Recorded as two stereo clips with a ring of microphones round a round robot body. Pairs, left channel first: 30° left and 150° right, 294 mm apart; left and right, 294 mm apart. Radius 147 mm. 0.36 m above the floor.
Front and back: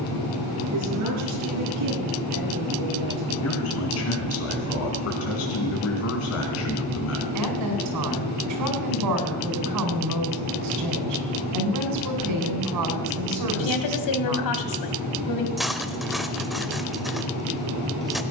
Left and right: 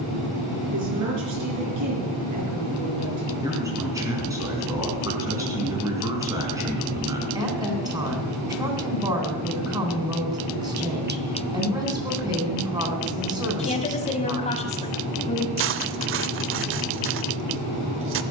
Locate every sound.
0.7 s a woman speaking: 120° right, 4.5 m
3.4 s a man speaking: 10° right, 4 m
7.3 s a woman speaking: 165° right, 3.5 m
13.6 s a woman speaking: 25° left, 1.8 m
15.6 s cutlery clinking: 60° right, 0.6 m